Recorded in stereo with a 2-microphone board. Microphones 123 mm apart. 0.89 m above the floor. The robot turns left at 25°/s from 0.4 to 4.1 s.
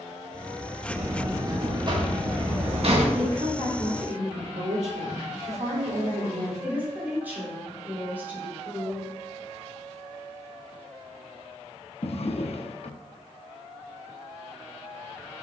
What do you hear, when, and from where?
0.9 s a buzzer: 25° right, 1.3 m; by 3.0 s 80° right, 1.3 m
3.1 s a woman speaking: 60° right (ahead or behind), 3.5 m; by 6.5 s 75° right (ahead or behind), 3.5 m
6.6 s a woman speaking: 15° right (ahead or behind), 3 m
12.0 s a drawer: 55° left (ahead or behind), 0.6 m